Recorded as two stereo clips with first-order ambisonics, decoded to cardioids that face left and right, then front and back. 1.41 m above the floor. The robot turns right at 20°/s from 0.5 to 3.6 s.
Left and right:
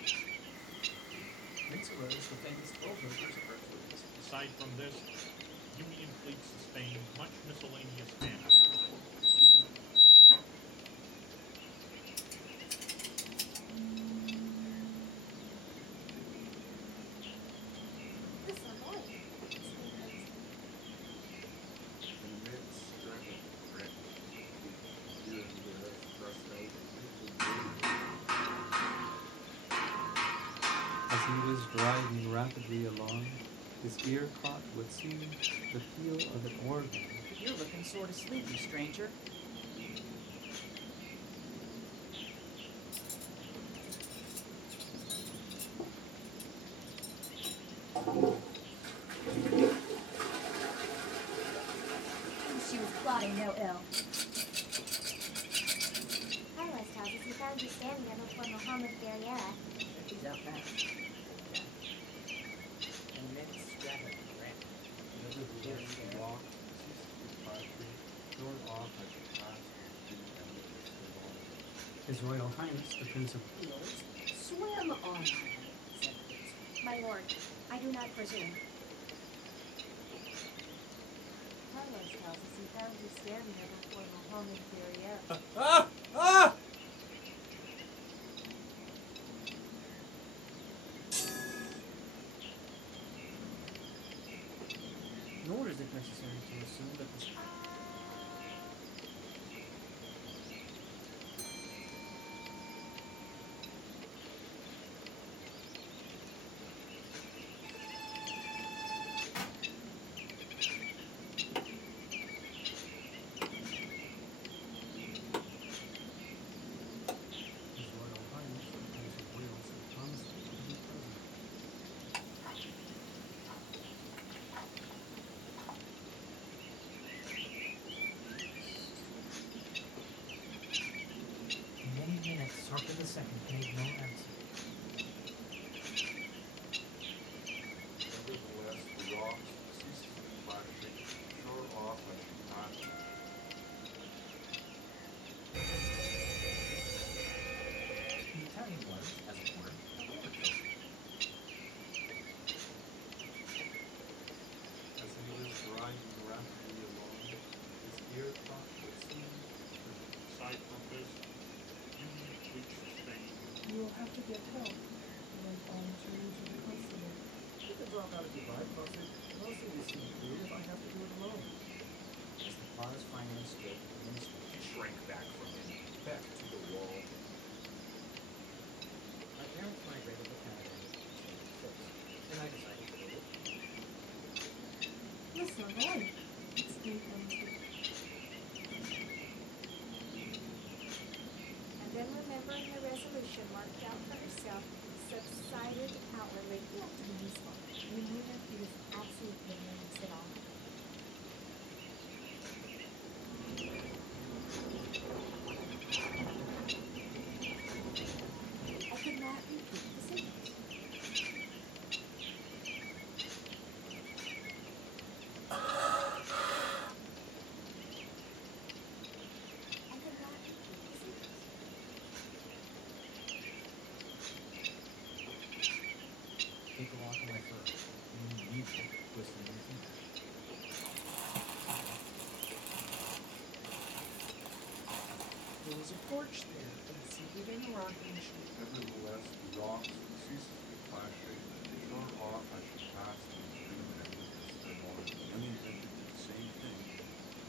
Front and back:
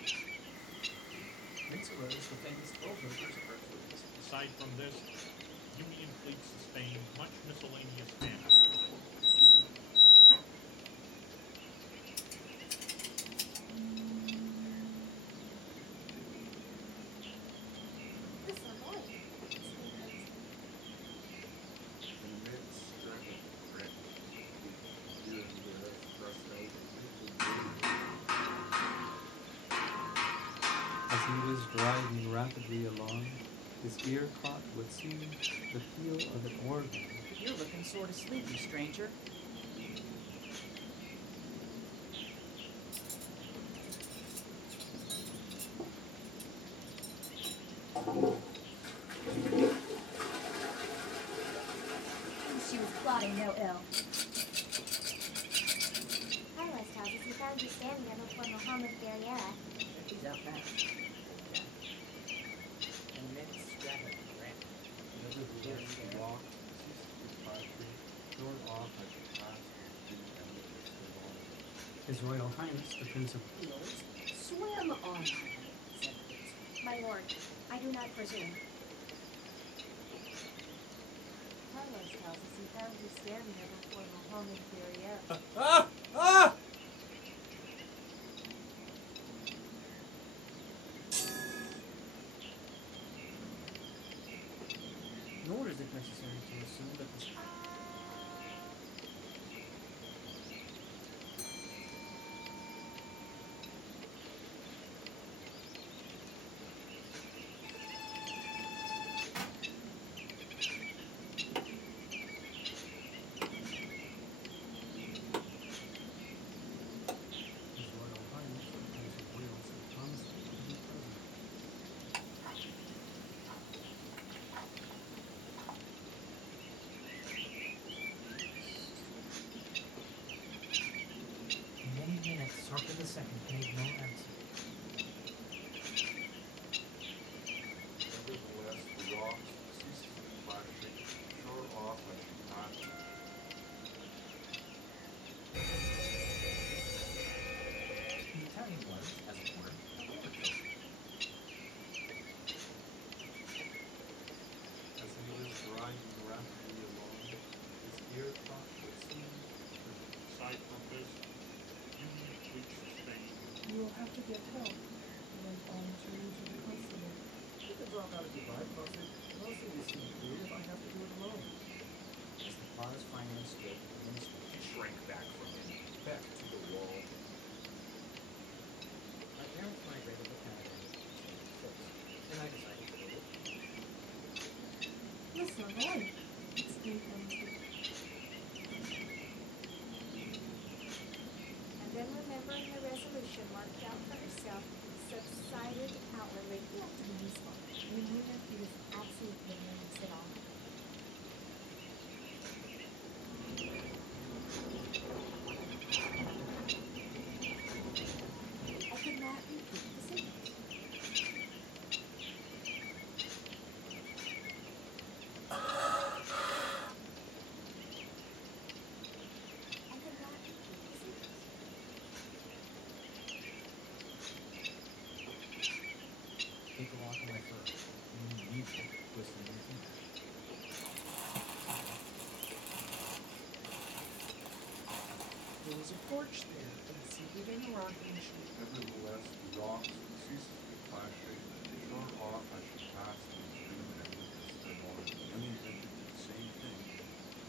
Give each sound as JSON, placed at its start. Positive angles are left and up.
{"t": 1.7, "sound": "a man speaking", "azimuth_deg": 60, "distance_m": 0.8}
{"t": 4.2, "sound": "a man speaking", "azimuth_deg": 0, "distance_m": 0.7}
{"t": 8.2, "sound": "a fire alarm", "azimuth_deg": 25, "distance_m": 1.5}
{"t": 12.2, "sound": "scissors", "azimuth_deg": 30, "distance_m": 1.0}
{"t": 13.7, "sound": "a pop", "azimuth_deg": -105, "distance_m": 0.6}
{"t": 18.4, "sound": "a woman speaking", "azimuth_deg": 110, "distance_m": 1.4}
{"t": 22.2, "sound": "a man speaking", "azimuth_deg": -175, "distance_m": 1.3}
{"t": 27.4, "sound": "hammering", "azimuth_deg": 20, "distance_m": 1.1}
{"t": 31.1, "sound": "a man speaking", "azimuth_deg": -50, "distance_m": 0.6}
{"t": 37.3, "sound": "a man speaking", "azimuth_deg": -145, "distance_m": 0.5}
{"t": 42.9, "sound": "cutlery clinking", "azimuth_deg": 115, "distance_m": 1.3}
{"t": 48.0, "sound": "a toilet flushing", "azimuth_deg": -65, "distance_m": 0.7}
{"t": 52.5, "sound": "a woman speaking", "azimuth_deg": 15, "distance_m": 0.5}
{"t": 53.9, "sound": "a rattle", "azimuth_deg": 0, "distance_m": 1.1}
{"t": 56.6, "sound": "a woman speaking", "azimuth_deg": 35, "distance_m": 0.5}
{"t": 59.9, "sound": "a man speaking", "azimuth_deg": 180, "distance_m": 0.6}
{"t": 63.2, "sound": "a man speaking", "azimuth_deg": 110, "distance_m": 0.8}
{"t": 65.2, "sound": "a man speaking", "azimuth_deg": 160, "distance_m": 0.7}
{"t": 72.1, "sound": "a man speaking", "azimuth_deg": 40, "distance_m": 0.7}
{"t": 73.6, "sound": "a woman speaking", "azimuth_deg": 135, "distance_m": 1.0}
{"t": 76.8, "sound": "a woman speaking", "azimuth_deg": -35, "distance_m": 0.8}
{"t": 81.7, "sound": "a woman speaking", "azimuth_deg": 100, "distance_m": 0.6}
{"t": 85.3, "sound": "a scream", "azimuth_deg": 35, "distance_m": 0.6}
{"t": 91.1, "sound": "a chime", "azimuth_deg": 170, "distance_m": 1.5}
{"t": 95.4, "sound": "a man speaking", "azimuth_deg": -45, "distance_m": 0.5}
{"t": 97.3, "sound": "a trumpet", "azimuth_deg": 125, "distance_m": 0.6}
{"t": 101.4, "sound": "a bell", "azimuth_deg": -35, "distance_m": 1.3}
{"t": 107.6, "sound": "a violin", "azimuth_deg": 5, "distance_m": 0.6}
{"t": 109.3, "sound": "knocking", "azimuth_deg": 120, "distance_m": 1.5}
{"t": 111.5, "sound": "chopping", "azimuth_deg": 140, "distance_m": 1.4}
{"t": 117.8, "sound": "a man speaking", "azimuth_deg": 35, "distance_m": 1.1}
{"t": 122.1, "sound": "ticking", "azimuth_deg": 175, "distance_m": 1.2}
{"t": 127.1, "sound": "a bird", "azimuth_deg": 115, "distance_m": 1.3}
{"t": 131.8, "sound": "a man speaking", "azimuth_deg": 95, "distance_m": 1.0}
{"t": 138.1, "sound": "a man speaking", "azimuth_deg": 120, "distance_m": 1.5}
{"t": 142.8, "sound": "a guitar", "azimuth_deg": 105, "distance_m": 1.1}
{"t": 145.5, "sound": "an alarm", "azimuth_deg": -45, "distance_m": 0.9}
{"t": 148.3, "sound": "a man speaking", "azimuth_deg": 15, "distance_m": 1.4}
{"t": 155.0, "sound": "a man speaking", "azimuth_deg": 105, "distance_m": 1.4}
{"t": 160.2, "sound": "a man speaking", "azimuth_deg": 180, "distance_m": 1.3}
{"t": 163.7, "sound": "a woman speaking", "azimuth_deg": 110, "distance_m": 1.5}
{"t": 167.7, "sound": "a man speaking", "azimuth_deg": -115, "distance_m": 0.6}
{"t": 172.4, "sound": "a man speaking", "azimuth_deg": 30, "distance_m": 0.9}
{"t": 174.5, "sound": "a man speaking", "azimuth_deg": 15, "distance_m": 1.2}
{"t": 179.4, "sound": "a man speaking", "azimuth_deg": -20, "distance_m": 0.6}
{"t": 185.3, "sound": "a woman speaking", "azimuth_deg": 110, "distance_m": 1.5}
{"t": 191.8, "sound": "a woman speaking", "azimuth_deg": -80, "distance_m": 0.7}
{"t": 196.7, "sound": "a woman speaking", "azimuth_deg": -155, "distance_m": 0.9}
{"t": 203.2, "sound": "snoring", "azimuth_deg": -65, "distance_m": 1.0}
{"t": 208.9, "sound": "a woman speaking", "azimuth_deg": -90, "distance_m": 0.6}
{"t": 215.5, "sound": "breathing", "azimuth_deg": -105, "distance_m": 0.9}
{"t": 219.9, "sound": "a woman speaking", "azimuth_deg": 90, "distance_m": 0.9}
{"t": 226.8, "sound": "a man speaking", "azimuth_deg": 40, "distance_m": 0.7}
{"t": 230.7, "sound": "crumpling", "azimuth_deg": -110, "distance_m": 0.8}
{"t": 235.6, "sound": "a woman speaking", "azimuth_deg": 170, "distance_m": 0.7}
{"t": 238.6, "sound": "a man speaking", "azimuth_deg": 125, "distance_m": 1.4}
{"t": 245.2, "sound": "a man speaking", "azimuth_deg": -70, "distance_m": 0.5}